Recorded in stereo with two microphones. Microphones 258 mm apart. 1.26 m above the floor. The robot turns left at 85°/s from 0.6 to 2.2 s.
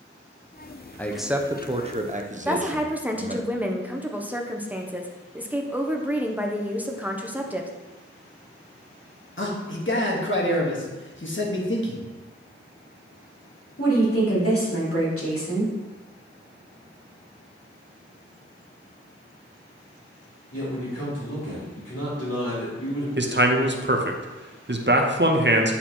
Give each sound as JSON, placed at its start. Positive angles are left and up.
{"t": 1.0, "sound": "a man speaking", "side_deg": 10, "distance_m": 0.5}
{"t": 2.5, "sound": "a woman speaking", "side_deg": -5, "distance_m": 0.6}
{"t": 9.4, "sound": "a man speaking", "side_deg": 50, "distance_m": 1.3}
{"t": 13.8, "sound": "a woman speaking", "side_deg": 60, "distance_m": 2.5}
{"t": 20.5, "sound": "a man speaking", "side_deg": 75, "distance_m": 3.0}
{"t": 23.2, "sound": "a man speaking", "side_deg": -45, "distance_m": 0.7}